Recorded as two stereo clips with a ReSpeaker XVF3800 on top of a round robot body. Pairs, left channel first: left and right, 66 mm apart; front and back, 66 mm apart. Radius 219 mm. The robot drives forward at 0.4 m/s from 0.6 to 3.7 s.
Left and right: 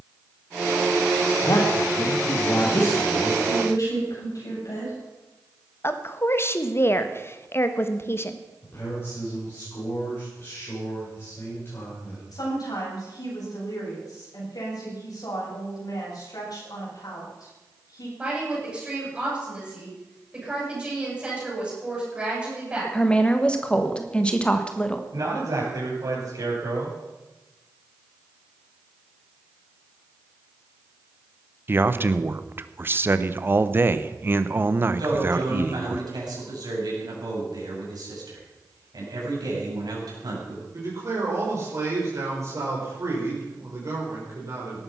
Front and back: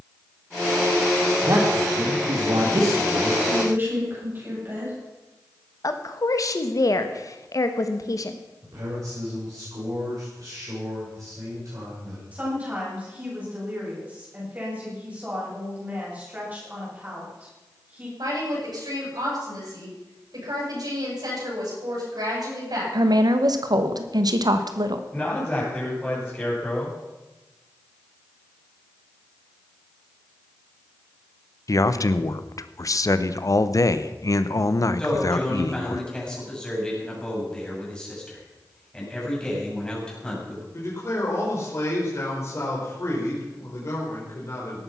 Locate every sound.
1.4 s a man speaking: 130° left, 1.9 m; by 3.4 s 145° left, 2.5 m
3.5 s a woman speaking: 120° left, 9 m
5.8 s a woman speaking: 35° left, 1.5 m
8.6 s a man speaking: 145° left, 7 m
12.3 s a woman speaking: 115° left, 8 m
18.2 s a woman speaking: 165° right, 9.5 m
22.9 s a woman speaking: 165° left, 1.4 m
25.1 s a man speaking: 80° right, 6 m
31.7 s a man speaking: 35° right, 1.1 m
35.0 s a man speaking: 80° right, 7.5 m
40.7 s a man speaking: 50° right, 4.5 m